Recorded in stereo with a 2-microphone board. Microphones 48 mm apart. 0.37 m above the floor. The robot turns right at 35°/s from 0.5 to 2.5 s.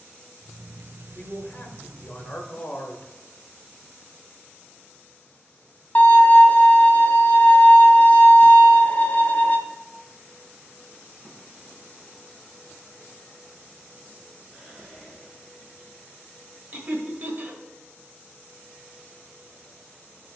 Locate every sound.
1.1 s a man speaking: 35° left, 1.0 m; by 3.1 s 80° left, 1.0 m
6.0 s a violin: 35° left (ahead or behind), 0.8 m
14.5 s whispering: 5° right (ahead or behind), 1.9 m
16.7 s laughter: 40° right (ahead or behind), 1.5 m